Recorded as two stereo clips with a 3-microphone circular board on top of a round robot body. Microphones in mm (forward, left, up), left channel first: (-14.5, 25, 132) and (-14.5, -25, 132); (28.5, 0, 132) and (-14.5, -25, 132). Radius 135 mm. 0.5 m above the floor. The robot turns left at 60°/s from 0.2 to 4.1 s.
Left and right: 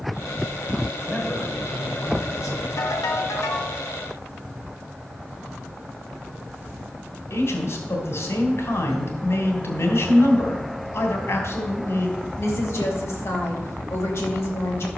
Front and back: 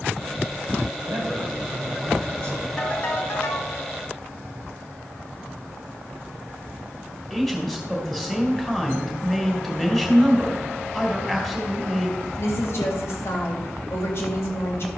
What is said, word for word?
Agents of the same kind may diminish in number, either absolutely... This is Joseph Tsai, over Jimmy's Orange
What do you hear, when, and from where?
1.0 s a man speaking: 175° right, 4 m; by 2.7 s 85° left, 4 m
2.8 s a ringtone: 110° left, 2 m; by 3.7 s 50° left, 2 m
7.3 s a man speaking: 115° left, 3 m
12.4 s a woman speaking: 65° left, 3.5 m